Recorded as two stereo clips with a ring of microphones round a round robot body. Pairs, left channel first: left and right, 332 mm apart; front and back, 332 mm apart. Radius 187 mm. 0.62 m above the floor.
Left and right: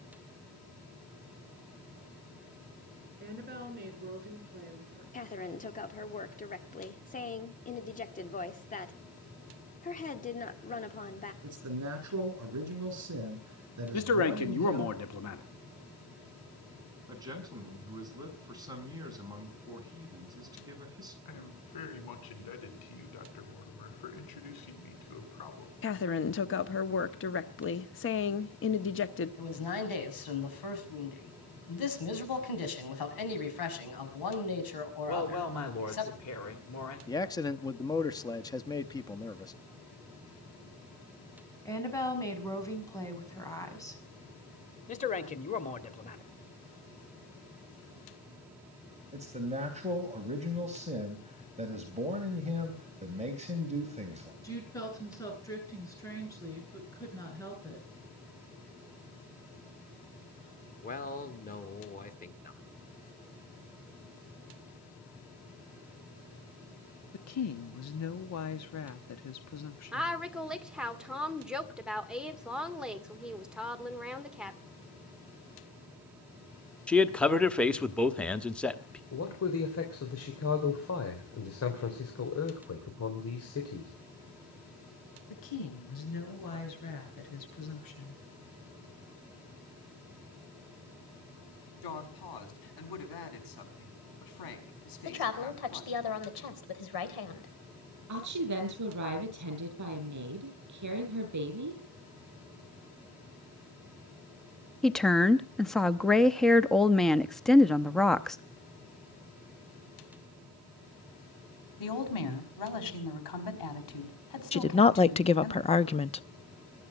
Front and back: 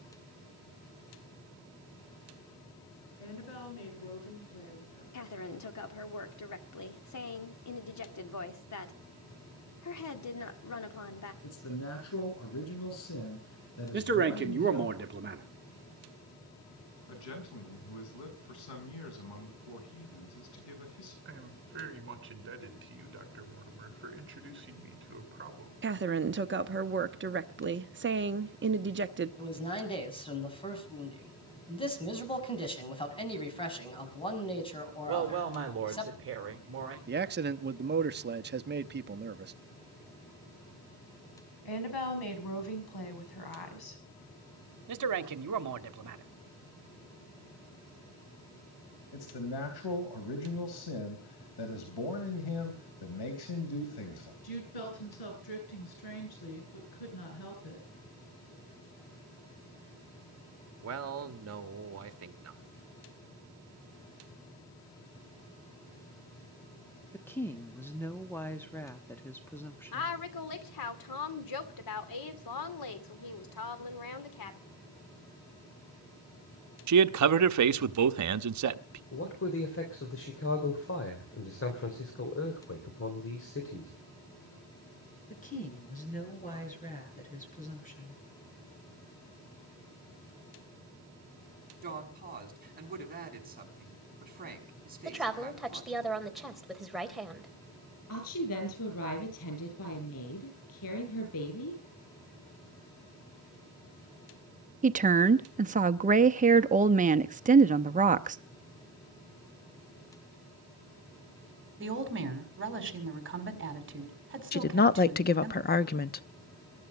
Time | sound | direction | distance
3.2 | a woman speaking | 30° right | 7.5 m
5.1 | a woman speaking | 25° left | 2 m
11.4 | a man speaking | 50° right | 9.5 m
13.9 | a man speaking | 125° left | 1.8 m
17.1 | a man speaking | 10° right | 7.5 m
21.2 | a man speaking | 125° left | 5.5 m
25.8 | a woman speaking | 135° left | 1.0 m
29.4 | a man speaking | 75° left | 6.5 m
35.1 | a woman speaking | 130° left | 2.5 m
37.1 | a man speaking | 160° left | 0.9 m
41.6 | a woman speaking | 10° left | 6 m
44.9 | a man speaking | 160° left | 1.6 m
49.1 | a man speaking | 20° right | 3 m
54.4 | a woman speaking | 10° left | 10 m
60.8 | a man speaking | 150° left | 1.7 m
67.1 | a woman speaking | 80° left | 1.2 m
69.9 | a woman speaking | 5° right | 2.5 m
76.9 | a man speaking | 175° left | 1.0 m
79.1 | a man speaking | 50° left | 3.5 m
85.3 | a woman speaking | 65° left | 9 m
91.8 | a woman speaking | 115° left | 5.5 m
95.0 | a woman speaking | 90° left | 3.5 m
98.1 | a woman speaking | 50° right | 8.5 m
104.8 | a woman speaking | 175° left | 0.7 m
111.8 | a woman speaking | 125° left | 4 m
114.5 | a woman speaking | 35° left | 0.7 m